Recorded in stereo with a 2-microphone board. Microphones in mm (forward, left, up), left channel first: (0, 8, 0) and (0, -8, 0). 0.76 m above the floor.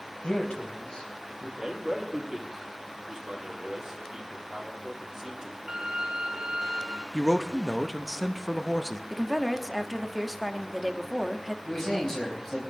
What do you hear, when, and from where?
0.2 s a man speaking: 80° left, 3.5 m
1.6 s a man speaking: 30° right (ahead or behind), 2.5 m
5.7 s a violin: 45° right (ahead or behind), 1.0 m
7.1 s a man speaking: centre (ahead or behind), 0.7 m
9.1 s a woman speaking: 5° right (ahead or behind), 1.1 m
11.7 s a man speaking: 30° left (ahead or behind), 4 m